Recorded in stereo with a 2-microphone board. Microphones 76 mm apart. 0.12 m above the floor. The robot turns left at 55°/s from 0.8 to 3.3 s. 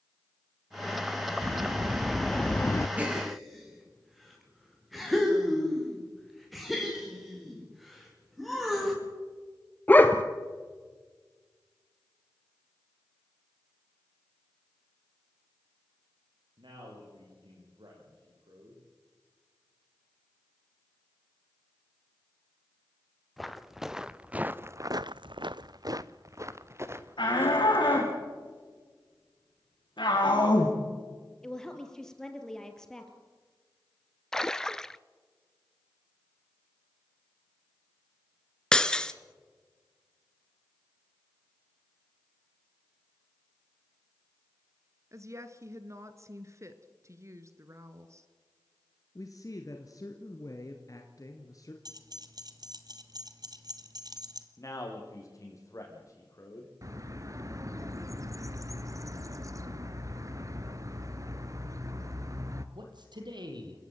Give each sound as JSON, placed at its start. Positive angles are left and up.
{"t": 1.4, "sound": "a bird", "azimuth_deg": -140, "distance_m": 0.5}
{"t": 3.0, "sound": "a gasp", "side_deg": -20, "distance_m": 6.0}
{"t": 9.9, "sound": "a dog barking", "side_deg": 25, "distance_m": 1.6}
{"t": 16.6, "sound": "a man speaking", "side_deg": -80, "distance_m": 7.0}
{"t": 23.4, "sound": "footsteps", "side_deg": 0, "distance_m": 1.5}
{"t": 27.2, "sound": "a shout", "side_deg": 80, "distance_m": 7.0}
{"t": 31.4, "sound": "a woman speaking", "side_deg": 5, "distance_m": 3.0}
{"t": 34.3, "sound": "a splash", "side_deg": 5, "distance_m": 0.6}
{"t": 38.7, "sound": "breaking glass", "side_deg": 10, "distance_m": 1.1}
{"t": 45.1, "sound": "a woman speaking", "side_deg": -40, "distance_m": 1.7}
{"t": 49.1, "sound": "a man speaking", "side_deg": 45, "distance_m": 2.0}
{"t": 51.9, "sound": "keys jangling", "side_deg": -60, "distance_m": 1.8}
{"t": 54.6, "sound": "a man speaking", "side_deg": 40, "distance_m": 6.0}
{"t": 56.8, "sound": "a bird", "side_deg": -45, "distance_m": 1.1}
{"t": 62.8, "sound": "a man speaking", "side_deg": -70, "distance_m": 4.0}